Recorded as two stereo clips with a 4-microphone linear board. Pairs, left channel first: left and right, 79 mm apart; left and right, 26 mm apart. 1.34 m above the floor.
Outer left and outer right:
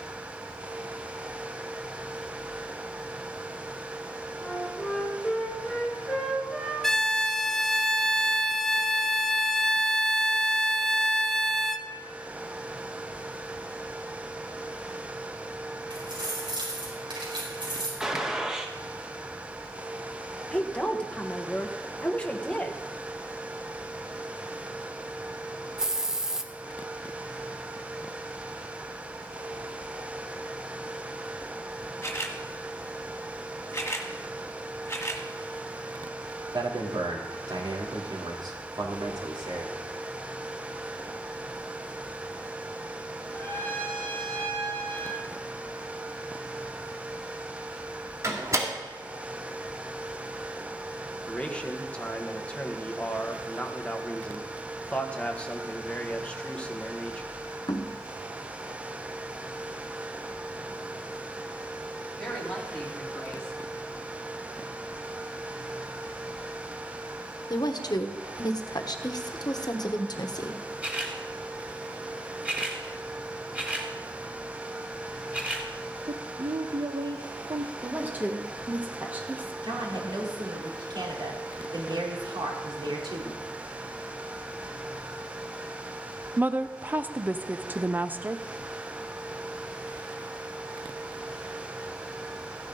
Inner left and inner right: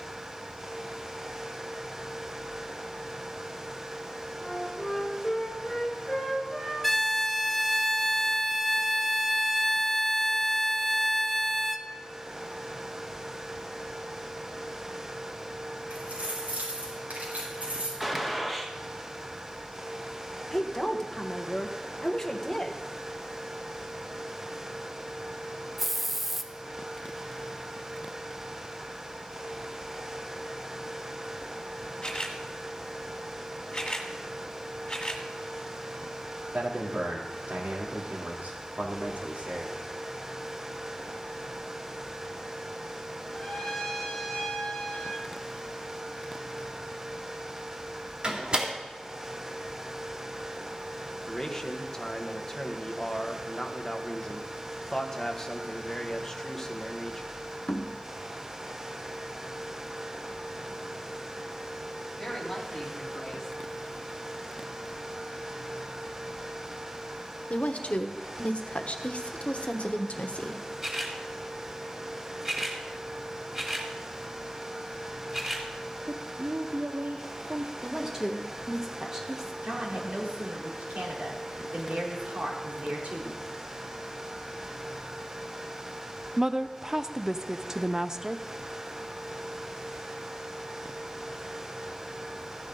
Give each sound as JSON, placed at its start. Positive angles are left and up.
{"t": 4.4, "sound": "a flute", "side_deg": 5, "distance_m": 4.0}
{"t": 6.8, "sound": "a violin", "side_deg": 5, "distance_m": 0.6}
{"t": 15.9, "sound": "keys jangling", "side_deg": -85, "distance_m": 4.5}
{"t": 18.0, "sound": "a gunshot", "side_deg": -10, "distance_m": 1.2}
{"t": 20.5, "sound": "a woman speaking", "side_deg": 15, "distance_m": 1.3}
{"t": 25.8, "sound": "a hiss", "side_deg": -10, "distance_m": 0.7}
{"t": 32.0, "sound": "a camera shutter", "side_deg": 35, "distance_m": 1.6}
{"t": 36.5, "sound": "a man speaking", "side_deg": -75, "distance_m": 3.0}
{"t": 43.3, "sound": "a trumpet", "side_deg": 30, "distance_m": 6.5}
{"t": 48.2, "sound": "a door slam", "side_deg": -40, "distance_m": 2.5}
{"t": 51.3, "sound": "a man speaking", "side_deg": 15, "distance_m": 1.3}
{"t": 57.7, "sound": "knocking", "side_deg": 60, "distance_m": 1.0}
{"t": 62.2, "sound": "a woman speaking", "side_deg": 10, "distance_m": 3.5}
{"t": 67.5, "sound": "a woman speaking", "side_deg": 55, "distance_m": 1.1}
{"t": 70.8, "sound": "a camera shutter", "side_deg": -15, "distance_m": 3.0}
{"t": 76.1, "sound": "a woman speaking", "side_deg": -70, "distance_m": 0.8}
{"t": 77.8, "sound": "a woman speaking", "side_deg": -20, "distance_m": 1.4}
{"t": 79.6, "sound": "a woman speaking", "side_deg": -80, "distance_m": 4.0}
{"t": 86.4, "sound": "a woman speaking", "side_deg": -25, "distance_m": 0.6}